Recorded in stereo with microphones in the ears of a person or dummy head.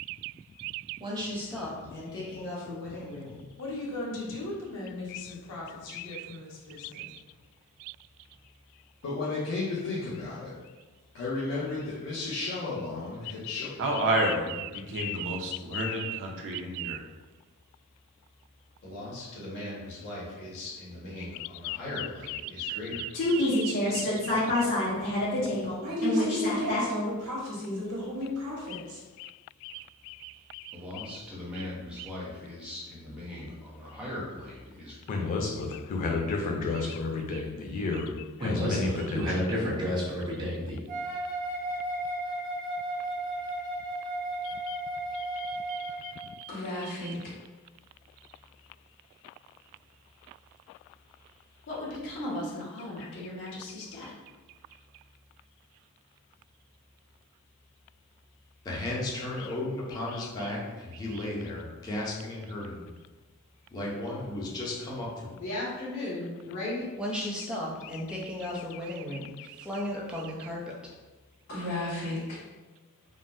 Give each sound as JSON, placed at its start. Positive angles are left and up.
{"t": 1.0, "sound": "a woman speaking", "side_deg": -30, "distance_m": 0.7}
{"t": 3.6, "sound": "a woman speaking", "side_deg": 75, "distance_m": 1.0}
{"t": 9.0, "sound": "a man speaking", "side_deg": 65, "distance_m": 0.7}
{"t": 13.8, "sound": "a man speaking", "side_deg": -70, "distance_m": 0.6}
{"t": 18.8, "sound": "a man speaking", "side_deg": 60, "distance_m": 1.4}
{"t": 23.1, "sound": "a woman speaking", "side_deg": 55, "distance_m": 1.7}
{"t": 25.8, "sound": "a woman speaking", "side_deg": -90, "distance_m": 1.0}
{"t": 30.7, "sound": "a man speaking", "side_deg": -10, "distance_m": 0.7}
{"t": 35.1, "sound": "a man speaking", "side_deg": 40, "distance_m": 0.5}
{"t": 38.4, "sound": "a man speaking", "side_deg": -25, "distance_m": 1.0}
{"t": 40.9, "sound": "a flute", "side_deg": -45, "distance_m": 1.0}
{"t": 46.5, "sound": "a woman speaking", "side_deg": 55, "distance_m": 1.4}
{"t": 51.7, "sound": "a woman speaking", "side_deg": 65, "distance_m": 1.4}
{"t": 58.6, "sound": "a man speaking", "side_deg": 25, "distance_m": 0.9}
{"t": 65.4, "sound": "a woman speaking", "side_deg": 75, "distance_m": 1.2}
{"t": 67.0, "sound": "a woman speaking", "side_deg": -5, "distance_m": 0.6}
{"t": 71.5, "sound": "a woman speaking", "side_deg": 65, "distance_m": 1.8}